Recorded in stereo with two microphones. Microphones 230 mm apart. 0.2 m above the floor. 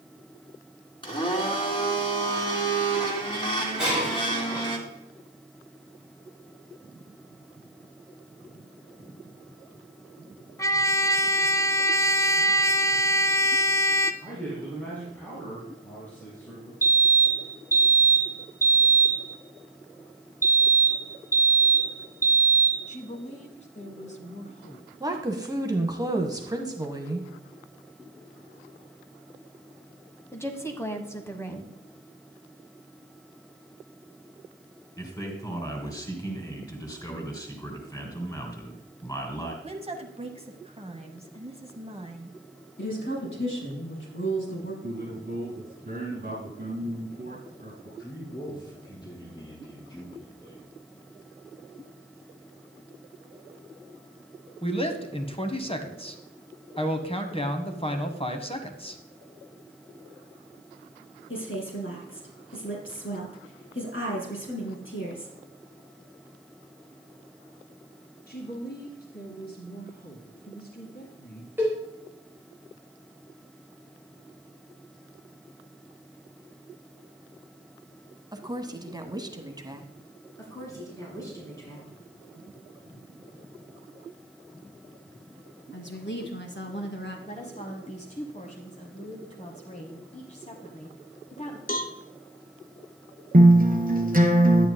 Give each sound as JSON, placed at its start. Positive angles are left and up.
{"t": 1.0, "sound": "a blender", "side_deg": 20, "distance_m": 2.0}
{"t": 3.8, "sound": "breaking glass", "side_deg": -5, "distance_m": 6.0}
{"t": 10.6, "sound": "a trumpet", "side_deg": 15, "distance_m": 0.6}
{"t": 14.2, "sound": "a man speaking", "side_deg": 10, "distance_m": 4.0}
{"t": 16.8, "sound": "a fire alarm", "side_deg": 15, "distance_m": 2.5}
{"t": 22.9, "sound": "a woman speaking", "side_deg": 35, "distance_m": 1.6}
{"t": 25.0, "sound": "a woman speaking", "side_deg": -15, "distance_m": 1.0}
{"t": 30.3, "sound": "a woman speaking", "side_deg": 10, "distance_m": 1.1}
{"t": 35.0, "sound": "a man speaking", "side_deg": 15, "distance_m": 2.5}
{"t": 39.6, "sound": "a woman speaking", "side_deg": -30, "distance_m": 1.2}
{"t": 42.8, "sound": "a woman speaking", "side_deg": 60, "distance_m": 6.0}
{"t": 44.8, "sound": "a man speaking", "side_deg": -45, "distance_m": 6.0}
{"t": 48.0, "sound": "a man speaking", "side_deg": 20, "distance_m": 5.0}
{"t": 54.6, "sound": "a woman speaking", "side_deg": 25, "distance_m": 1.2}
{"t": 61.3, "sound": "a woman speaking", "side_deg": 65, "distance_m": 5.0}
{"t": 68.3, "sound": "a woman speaking", "side_deg": 45, "distance_m": 1.9}
{"t": 71.6, "sound": "a cowbell", "side_deg": -10, "distance_m": 4.0}
{"t": 78.3, "sound": "a woman speaking", "side_deg": -20, "distance_m": 1.1}
{"t": 80.4, "sound": "a woman speaking", "side_deg": 15, "distance_m": 3.5}
{"t": 85.7, "sound": "a woman speaking", "side_deg": 55, "distance_m": 1.9}
{"t": 87.3, "sound": "a woman speaking", "side_deg": 30, "distance_m": 1.3}
{"t": 91.7, "sound": "a cowbell", "side_deg": 40, "distance_m": 0.9}
{"t": 93.3, "sound": "a guitar", "side_deg": -40, "distance_m": 1.5}